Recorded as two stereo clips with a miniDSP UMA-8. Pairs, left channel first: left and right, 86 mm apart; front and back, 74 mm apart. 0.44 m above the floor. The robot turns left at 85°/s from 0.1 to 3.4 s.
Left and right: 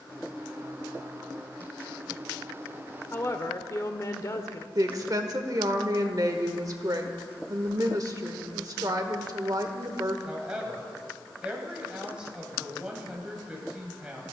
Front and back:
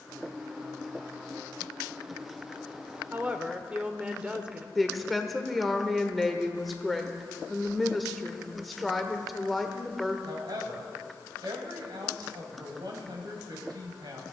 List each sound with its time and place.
3.1 s a woman speaking: 135° left, 0.9 m; by 4.7 s 110° left, 0.9 m
4.8 s a woman speaking: 90° right, 1.0 m
10.2 s a woman speaking: 170° right, 2.5 m